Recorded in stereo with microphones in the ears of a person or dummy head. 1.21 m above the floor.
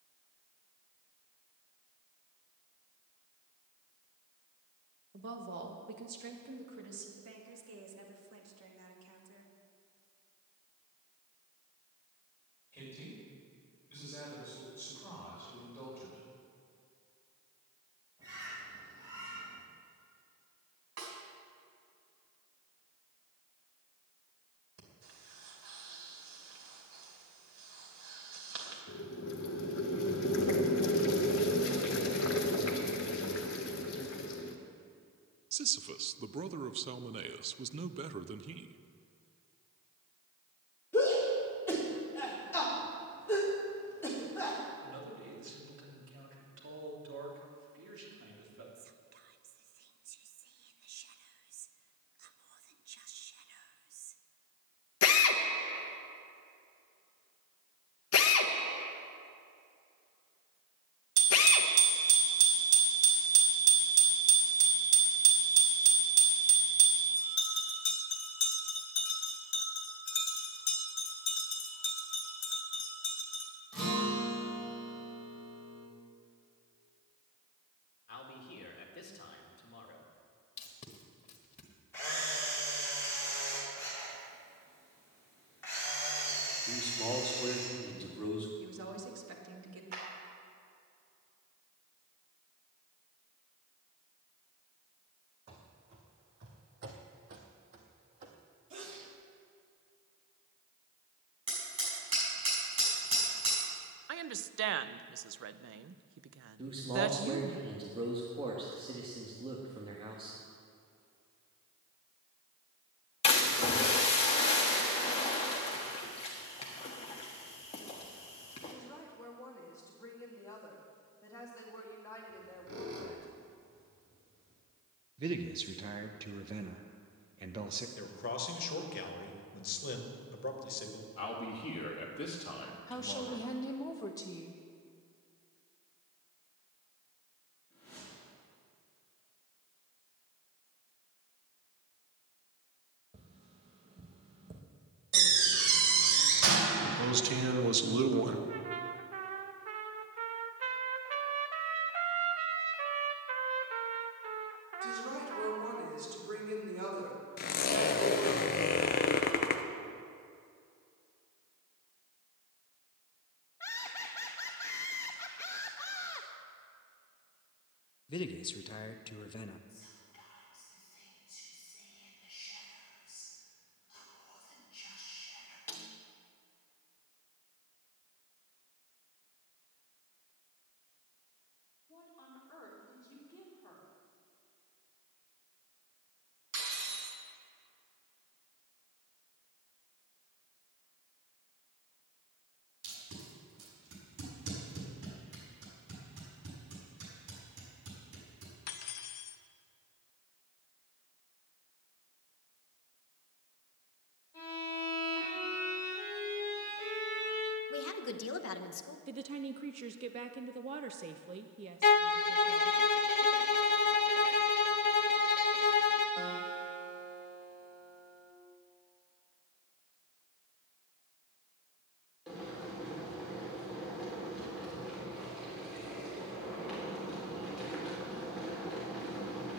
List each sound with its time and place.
5.1 s a woman speaking: 60° right (ahead or behind), 1.4 m; by 7.1 s 55° right (ahead or behind), 2.5 m
7.2 s a woman speaking: 75° right (ahead or behind), 2 m
12.7 s a woman speaking: 10° left (ahead or behind), 6 m
18.2 s a bird: 20° right (ahead or behind), 5 m
21.0 s a snare drum: 75° right (ahead or behind), 4 m
24.8 s breathing: 80° right, 2.5 m
28.9 s boiling: 80° left, 1.5 m
35.5 s a man speaking: 30° right (ahead or behind), 0.5 m
40.9 s a shout: 15° left (ahead or behind), 3.5 m
44.8 s a man speaking: 65° right (ahead or behind), 3 m
48.8 s whispering: 50° right (ahead or behind), 0.7 m
55.0 s a drill: 75° left (ahead or behind), 1.0 m
61.2 s a bicycle bell: 70° right (ahead or behind), 5 m
67.2 s a bell: 60° left (ahead or behind), 2 m
73.7 s a guitar: centre (ahead or behind), 5.5 m
78.1 s a man speaking: 55° left (ahead or behind), 2 m
80.6 s tape being pulled: 35° left (ahead or behind), 1.5 m
81.9 s a camera shutter: 15° left (ahead or behind), 3.5 m
86.7 s a man speaking: 10° left (ahead or behind), 2.5 m
88.6 s a woman speaking: 75° right (ahead or behind), 2.5 m
89.9 s a clap: 55° right (ahead or behind), 3.5 m
95.5 s running footsteps: 35° right (ahead or behind), 2.5 m; by 98.4 s 40° right (ahead or behind), 2 m
98.7 s a sneeze: 45° right (ahead or behind), 2.5 m
101.5 s hammering: 35° right (ahead or behind), 6 m
104.1 s a woman speaking: 70° right (ahead or behind), 0.6 m
106.6 s a man speaking: 30° right (ahead or behind), 1.4 m
113.2 s a splash: 30° left (ahead or behind), 1.4 m
118.7 s a woman speaking: 15° left (ahead or behind), 2 m
122.3 s a squeak: 80° right, 4.5 m
125.2 s a man speaking: 30° right (ahead or behind), 0.6 m
128.0 s a man speaking: 55° left (ahead or behind), 1.6 m
131.2 s a man speaking: 35° left (ahead or behind), 2 m
132.9 s a woman speaking: 20° left (ahead or behind), 1.1 m
137.7 s a whoosh: 10° left (ahead or behind), 5 m
143.1 s tapping: 35° right (ahead or behind), 1.0 m
145.1 s a door slam: 75° right (ahead or behind), 3.5 m
146.7 s a man speaking: 65° right (ahead or behind), 1.2 m
148.5 s a trumpet: 40° right (ahead or behind), 0.7 m
154.8 s a woman speaking: 55° right (ahead or behind), 3.5 m
157.4 s a zipper: 50° left (ahead or behind), 0.7 m
163.6 s laughter: 20° left (ahead or behind), 1.6 m
168.1 s a man speaking: 30° left (ahead or behind), 0.5 m
169.7 s whispering: 30° left (ahead or behind), 3.5 m
175.7 s a snare drum: 10° left (ahead or behind), 0.9 m
181.9 s a woman speaking: 20° left (ahead or behind), 3 m
186.5 s cutlery clinking: 70° right (ahead or behind), 6 m
192.8 s tape being pulled: 75° right (ahead or behind), 6 m
198.7 s cutlery clinking: 50° left (ahead or behind), 0.6 m
204.3 s a violin: 15° left (ahead or behind), 4.5 m
207.7 s a woman speaking: 85° left, 0.9 m
209.1 s a woman speaking: 30° right (ahead or behind), 0.5 m
211.8 s a violin: 45° left (ahead or behind), 0.8 m
216.2 s a guitar: 40° right (ahead or behind), 2.5 m
222.3 s boiling: centre (ahead or behind), 3.5 m